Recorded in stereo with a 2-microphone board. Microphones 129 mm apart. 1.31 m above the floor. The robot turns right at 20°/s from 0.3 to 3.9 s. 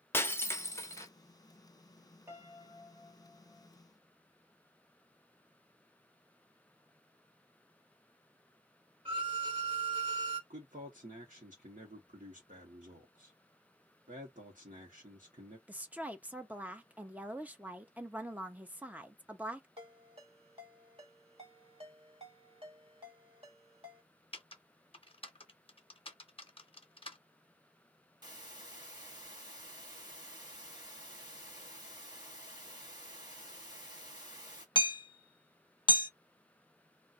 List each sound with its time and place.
0.1 s breaking glass: 15° left (ahead or behind), 0.6 m; by 1.1 s 20° left (ahead or behind), 0.6 m
2.3 s a piano: 15° right (ahead or behind), 1.1 m; by 3.7 s 40° right (ahead or behind), 1.1 m
9.1 s a violin: 45° right (ahead or behind), 1.8 m
10.5 s a man speaking: 70° right (ahead or behind), 1.1 m
15.7 s a woman speaking: 10° right (ahead or behind), 0.7 m
19.8 s a ringtone: 45° right (ahead or behind), 1.9 m
24.3 s typing on a keyboard: 40° left (ahead or behind), 0.6 m
28.2 s a hiss: 30° right (ahead or behind), 1.5 m
34.8 s hammering: 35° left (ahead or behind), 0.6 m